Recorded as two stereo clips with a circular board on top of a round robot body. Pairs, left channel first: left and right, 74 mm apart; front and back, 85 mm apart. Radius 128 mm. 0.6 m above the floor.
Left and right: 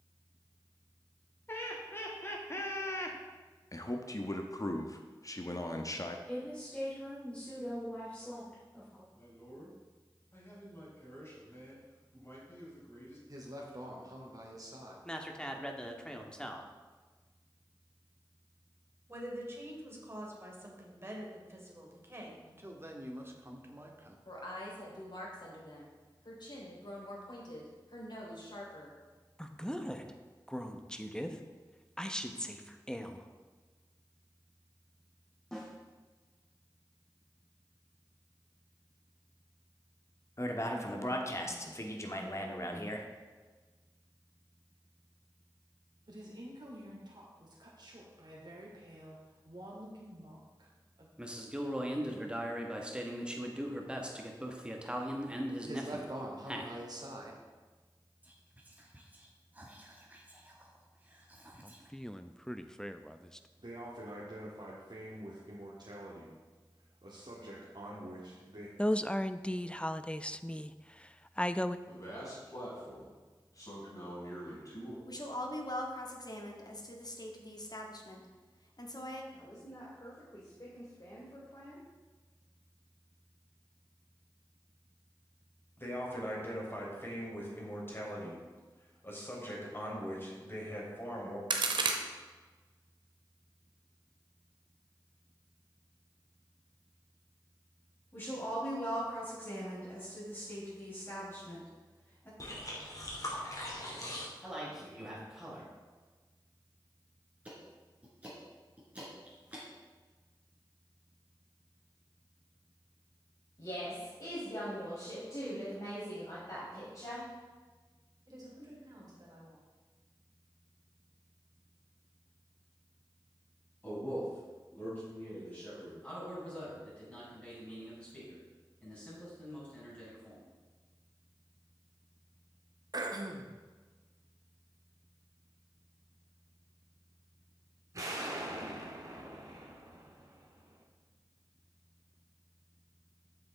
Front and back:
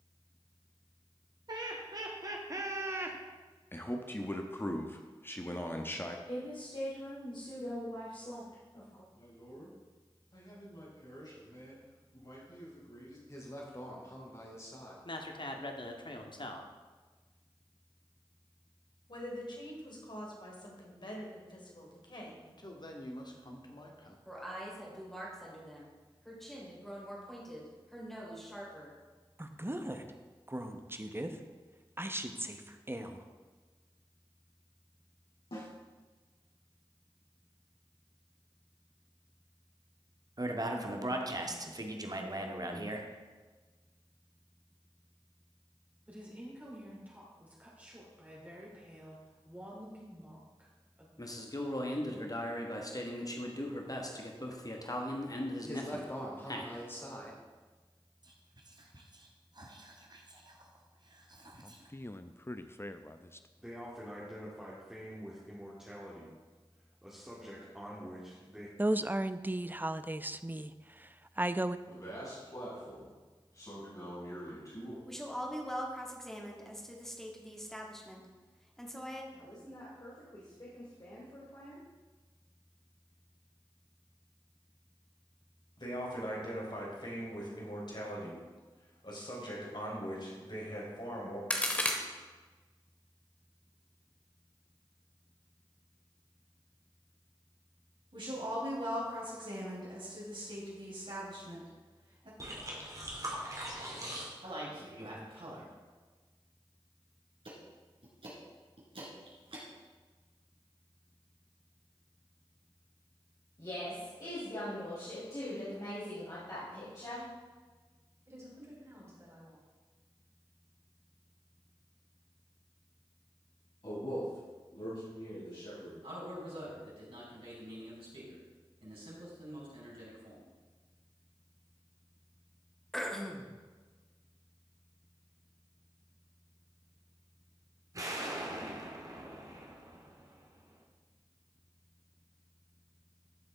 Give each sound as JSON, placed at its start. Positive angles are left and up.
{"t": 1.5, "sound": "laughter", "azimuth_deg": 150, "distance_m": 2.5}
{"t": 3.7, "sound": "a man speaking", "azimuth_deg": 60, "distance_m": 0.9}
{"t": 6.3, "sound": "a woman speaking", "azimuth_deg": 20, "distance_m": 2.5}
{"t": 9.1, "sound": "a man speaking", "azimuth_deg": 35, "distance_m": 5.0}
{"t": 13.3, "sound": "a man speaking", "azimuth_deg": -55, "distance_m": 2.5}
{"t": 15.1, "sound": "a man speaking", "azimuth_deg": 15, "distance_m": 1.5}
{"t": 19.1, "sound": "a woman speaking", "azimuth_deg": -30, "distance_m": 2.5}
{"t": 22.4, "sound": "a man speaking", "azimuth_deg": -30, "distance_m": 1.8}
{"t": 24.2, "sound": "a woman speaking", "azimuth_deg": 85, "distance_m": 3.5}
{"t": 29.4, "sound": "a woman speaking", "azimuth_deg": 160, "distance_m": 1.0}
{"t": 35.5, "sound": "a snare drum", "azimuth_deg": 10, "distance_m": 5.5}
{"t": 40.4, "sound": "a man speaking", "azimuth_deg": 140, "distance_m": 1.4}
{"t": 46.1, "sound": "a woman speaking", "azimuth_deg": -110, "distance_m": 2.5}
{"t": 51.2, "sound": "a man speaking", "azimuth_deg": -15, "distance_m": 1.4}
{"t": 55.7, "sound": "a man speaking", "azimuth_deg": -65, "distance_m": 2.5}
{"t": 58.2, "sound": "whispering", "azimuth_deg": -155, "distance_m": 1.2}
{"t": 61.6, "sound": "a man speaking", "azimuth_deg": 15, "distance_m": 0.6}
{"t": 63.6, "sound": "a man speaking", "azimuth_deg": -100, "distance_m": 1.7}
{"t": 68.8, "sound": "a woman speaking", "azimuth_deg": 145, "distance_m": 0.6}
{"t": 71.9, "sound": "a man speaking", "azimuth_deg": 50, "distance_m": 4.5}
{"t": 75.1, "sound": "a woman speaking", "azimuth_deg": 85, "distance_m": 1.9}
{"t": 79.3, "sound": "a woman speaking", "azimuth_deg": 45, "distance_m": 2.5}
{"t": 85.8, "sound": "a man speaking", "azimuth_deg": 30, "distance_m": 3.5}
{"t": 91.5, "sound": "a crack", "azimuth_deg": -75, "distance_m": 0.8}
{"t": 98.1, "sound": "a woman speaking", "azimuth_deg": 155, "distance_m": 4.0}
{"t": 102.4, "sound": "chewing", "azimuth_deg": 130, "distance_m": 2.5}
{"t": 104.4, "sound": "a man speaking", "azimuth_deg": -170, "distance_m": 4.0}
{"t": 107.5, "sound": "ticking", "azimuth_deg": -160, "distance_m": 3.5}
{"t": 113.6, "sound": "a woman speaking", "azimuth_deg": 45, "distance_m": 4.0}
{"t": 118.3, "sound": "a woman speaking", "azimuth_deg": -125, "distance_m": 4.0}
{"t": 123.8, "sound": "a man speaking", "azimuth_deg": 25, "distance_m": 5.0}
{"t": 126.0, "sound": "a man speaking", "azimuth_deg": 165, "distance_m": 5.0}
{"t": 132.9, "sound": "throat clearing", "azimuth_deg": -85, "distance_m": 1.3}
{"t": 137.9, "sound": "an explosion", "azimuth_deg": -130, "distance_m": 1.9}